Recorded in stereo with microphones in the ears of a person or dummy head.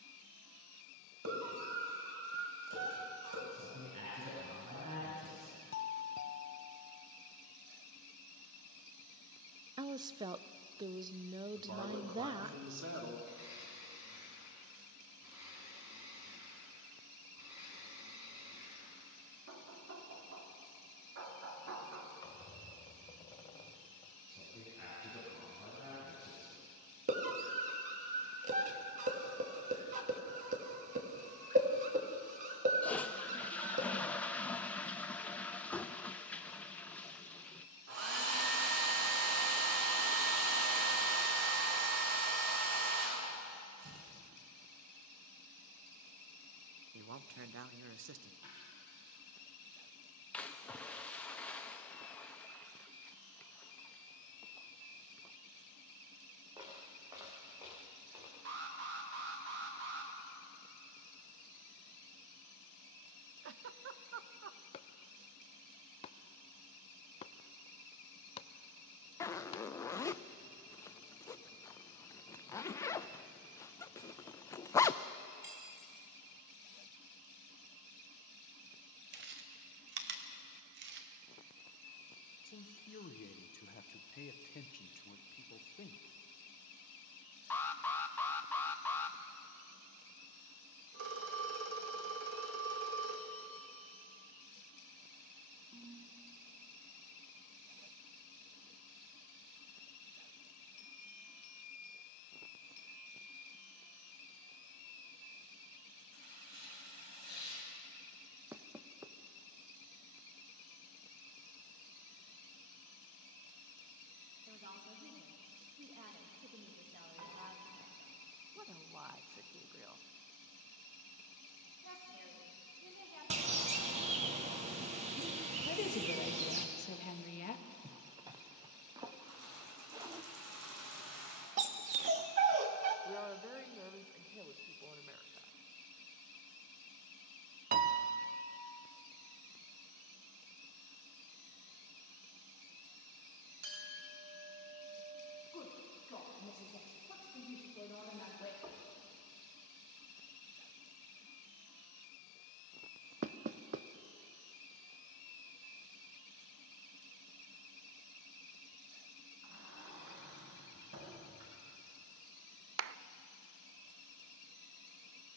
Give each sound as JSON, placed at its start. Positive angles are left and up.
{"t": 1.2, "sound": "a scream", "side_deg": -70, "distance_m": 7.0}
{"t": 3.5, "sound": "a man speaking", "side_deg": -45, "distance_m": 6.5}
{"t": 5.7, "sound": "a doorbell", "side_deg": 60, "distance_m": 1.0}
{"t": 9.8, "sound": "a woman speaking", "side_deg": -25, "distance_m": 0.5}
{"t": 11.6, "sound": "a man speaking", "side_deg": -70, "distance_m": 3.0}
{"t": 13.3, "sound": "a blender", "side_deg": -10, "distance_m": 6.5}
{"t": 19.5, "sound": "knocking", "side_deg": -75, "distance_m": 2.5}
{"t": 22.2, "sound": "a squeak", "side_deg": 25, "distance_m": 1.9}
{"t": 24.3, "sound": "a man speaking", "side_deg": -25, "distance_m": 10.0}
{"t": 27.1, "sound": "a scream", "side_deg": -45, "distance_m": 3.0}
{"t": 32.8, "sound": "a toilet flushing", "side_deg": 10, "distance_m": 0.6}
{"t": 37.9, "sound": "a hair dryer", "side_deg": -65, "distance_m": 2.0}
{"t": 43.8, "sound": "tearing paper", "side_deg": -60, "distance_m": 4.5}
{"t": 46.9, "sound": "a man speaking", "side_deg": -70, "distance_m": 0.7}
{"t": 48.4, "sound": "a snare drum", "side_deg": -15, "distance_m": 7.0}
{"t": 50.3, "sound": "a splash", "side_deg": 10, "distance_m": 0.9}
{"t": 56.6, "sound": "footsteps", "side_deg": -20, "distance_m": 3.5}
{"t": 58.5, "sound": "an alarm", "side_deg": -70, "distance_m": 2.5}
{"t": 63.4, "sound": "a giggle", "side_deg": -60, "distance_m": 0.7}
{"t": 64.7, "sound": "chopping", "side_deg": 35, "distance_m": 0.6}
{"t": 69.2, "sound": "a zipper", "side_deg": 20, "distance_m": 0.5}
{"t": 75.4, "sound": "keys jangling", "side_deg": -15, "distance_m": 2.5}
{"t": 79.1, "sound": "chewing", "side_deg": -55, "distance_m": 1.2}
{"t": 82.5, "sound": "a man speaking", "side_deg": 45, "distance_m": 1.0}
{"t": 87.5, "sound": "an alarm", "side_deg": 15, "distance_m": 0.8}
{"t": 90.9, "sound": "a phone ringing", "side_deg": -75, "distance_m": 2.5}
{"t": 95.7, "sound": "a ringtone", "side_deg": -20, "distance_m": 2.0}
{"t": 100.8, "sound": "a bell", "side_deg": 35, "distance_m": 5.5}
{"t": 106.1, "sound": "tearing paper", "side_deg": -50, "distance_m": 9.0}
{"t": 108.5, "sound": "knocking", "side_deg": -10, "distance_m": 0.7}
{"t": 114.5, "sound": "a woman speaking", "side_deg": -40, "distance_m": 2.5}
{"t": 117.2, "sound": "a piano", "side_deg": -65, "distance_m": 6.5}
{"t": 118.5, "sound": "a woman speaking", "side_deg": -10, "distance_m": 0.8}
{"t": 121.8, "sound": "a woman speaking", "side_deg": -75, "distance_m": 4.0}
{"t": 123.3, "sound": "a bird", "side_deg": -35, "distance_m": 1.0}
{"t": 125.7, "sound": "a woman speaking", "side_deg": 45, "distance_m": 1.8}
{"t": 127.8, "sound": "a zipper", "side_deg": -20, "distance_m": 0.8}
{"t": 129.2, "sound": "keys jangling", "side_deg": -85, "distance_m": 6.5}
{"t": 131.6, "sound": "a dog barking", "side_deg": -40, "distance_m": 0.9}
{"t": 133.1, "sound": "a woman speaking", "side_deg": -10, "distance_m": 1.0}
{"t": 137.7, "sound": "a piano", "side_deg": -40, "distance_m": 0.5}
{"t": 143.6, "sound": "a clink", "side_deg": -65, "distance_m": 3.0}
{"t": 145.5, "sound": "a woman speaking", "side_deg": 20, "distance_m": 3.5}
{"t": 148.6, "sound": "knocking", "side_deg": -20, "distance_m": 2.5}
{"t": 153.2, "sound": "knocking", "side_deg": -40, "distance_m": 0.6}
{"t": 159.4, "sound": "a sliding door", "side_deg": -65, "distance_m": 5.5}
{"t": 162.8, "sound": "a clap", "side_deg": -75, "distance_m": 0.5}